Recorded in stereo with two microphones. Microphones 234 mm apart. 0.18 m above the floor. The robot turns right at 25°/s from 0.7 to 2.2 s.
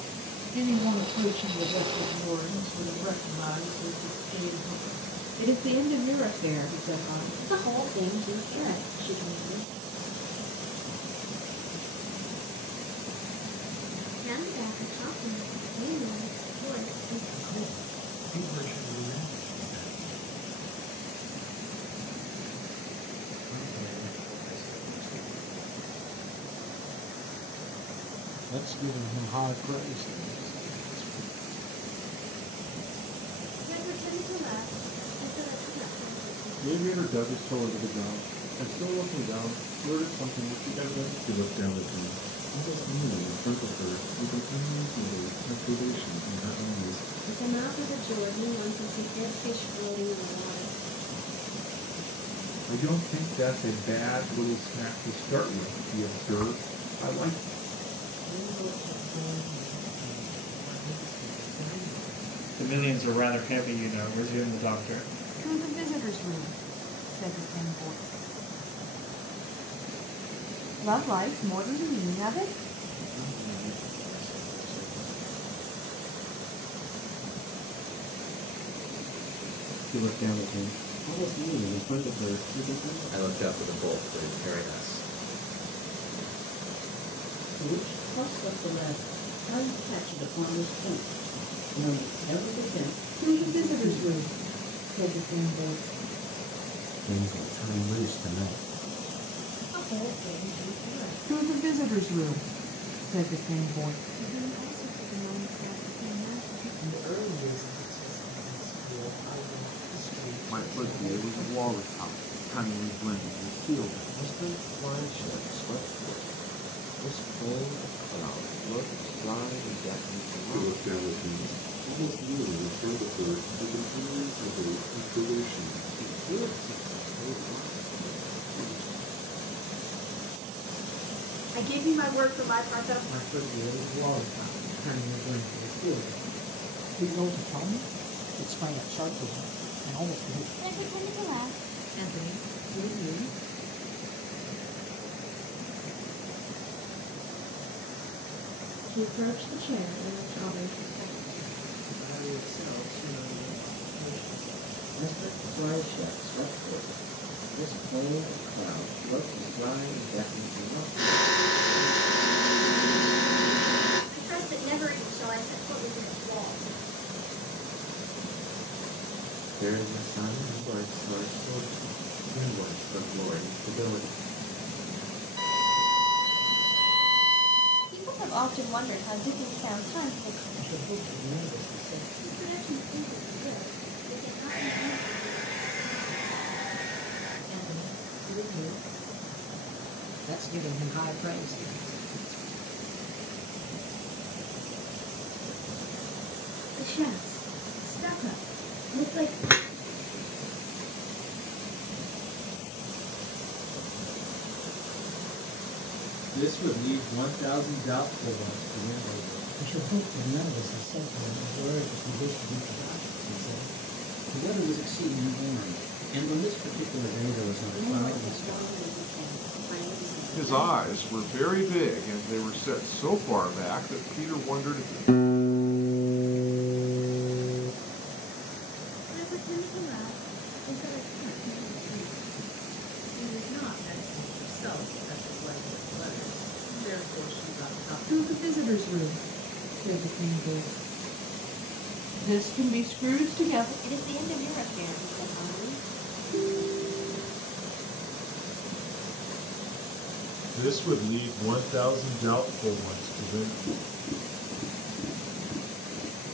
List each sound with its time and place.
0.5 s a man speaking: 75° right, 2.0 m; by 5.0 s 40° right, 2.0 m
5.4 s a woman speaking: 70° right (ahead or behind), 4 m
7.4 s a woman speaking: 75° right (ahead or behind), 4 m
14.2 s a woman speaking: 65° right (ahead or behind), 3.5 m
17.3 s a man speaking: 60° left (ahead or behind), 3 m
23.5 s a man speaking: 75° right (ahead or behind), 5 m
28.5 s a man speaking: 25° right (ahead or behind), 1.1 m
33.7 s a woman speaking: 65° right (ahead or behind), 4.5 m
36.6 s a man speaking: 25° right (ahead or behind), 1.5 m
41.3 s a man speaking: 55° left (ahead or behind), 2.5 m
47.3 s a woman speaking: 40° left (ahead or behind), 2.0 m
52.7 s a man speaking: 65° left (ahead or behind), 2 m
56.4 s a whoosh: 5° right (ahead or behind), 0.6 m
58.2 s a woman speaking: 70° right (ahead or behind), 4 m
62.6 s a man speaking: 35° left (ahead or behind), 2 m
65.4 s a woman speaking: 5° left (ahead or behind), 1.0 m
70.8 s a woman speaking: 15° right (ahead or behind), 1.5 m
73.1 s a man speaking: 70° right (ahead or behind), 4 m
79.9 s a man speaking: 30° left (ahead or behind), 2.0 m
83.1 s a man speaking: 55° right (ahead or behind), 2.5 m
87.6 s a woman speaking: 45° left (ahead or behind), 2.5 m
93.2 s a woman speaking: 75° right (ahead or behind), 4.5 m
97.1 s a man speaking: 15° left (ahead or behind), 2.0 m
99.6 s a woman speaking: 20° left (ahead or behind), 2 m
101.3 s a woman speaking: 10° right (ahead or behind), 1.2 m
104.2 s a woman speaking: 40° right (ahead or behind), 1.4 m
106.8 s a woman speaking: 70° right (ahead or behind), 5 m
110.5 s a man speaking: 10° left (ahead or behind), 1.4 m
114.2 s a man speaking: 25° left (ahead or behind), 1.3 m
120.5 s a man speaking: 60° right (ahead or behind), 3.5 m
125.9 s a man speaking: 30° right (ahead or behind), 1.4 m
131.5 s a woman speaking: 50° right (ahead or behind), 2.0 m
133.1 s a man speaking: 65° right (ahead or behind), 5 m
137.0 s a man speaking: 25° right (ahead or behind), 1.3 m
140.6 s a woman speaking: 25° right (ahead or behind), 1.0 m
142.0 s a woman speaking: 40° left (ahead or behind), 2 m
148.9 s a woman speaking: 65° right (ahead or behind), 4 m
151.9 s a man speaking: 70° right (ahead or behind), 4 m
155.0 s a man speaking: 75° right (ahead or behind), 4.5 m
161.0 s a drill: 60° left (ahead or behind), 2.5 m
164.1 s a woman speaking: 60° right (ahead or behind), 3.5 m
169.6 s a man speaking: 70° right (ahead or behind), 4 m
175.4 s a violin: 15° right (ahead or behind), 1.2 m
177.9 s a woman speaking: 20° left (ahead or behind), 1.7 m
180.6 s a man speaking: 70° right (ahead or behind), 4 m
182.2 s a woman speaking: 70° right (ahead or behind), 4 m
184.5 s a hair dryer: 65° left (ahead or behind), 3 m
187.5 s a woman speaking: 75° right (ahead or behind), 5 m
190.3 s a man speaking: 45° right (ahead or behind), 2.0 m
196.8 s a woman speaking: 50° right (ahead or behind), 3.5 m
199.4 s dripping: 10° right (ahead or behind), 0.6 m
206.3 s a man speaking: 45° left (ahead or behind), 3 m
209.6 s a man speaking: 65° right (ahead or behind), 4 m
214.3 s a man speaking: 60° right (ahead or behind), 3.5 m
217.7 s a woman speaking: 45° right (ahead or behind), 2 m
220.3 s a man speaking: 5° left (ahead or behind), 1.3 m
225.1 s a guitar: 40° left (ahead or behind), 1.2 m
229.1 s a woman speaking: 60° left (ahead or behind), 2.5 m
233.2 s a woman speaking: 55° left (ahead or behind), 3 m
238.1 s a woman speaking: 65° right (ahead or behind), 3.5 m
242.2 s a woman speaking: 25° right (ahead or behind), 1.3 m
243.8 s a woman speaking: 30° left (ahead or behind), 1.4 m
246.3 s a ringtone: 65° right (ahead or behind), 4 m
250.6 s a man speaking: 15° right (ahead or behind), 2.0 m
253.7 s tapping: 5° right (ahead or behind), 1.6 m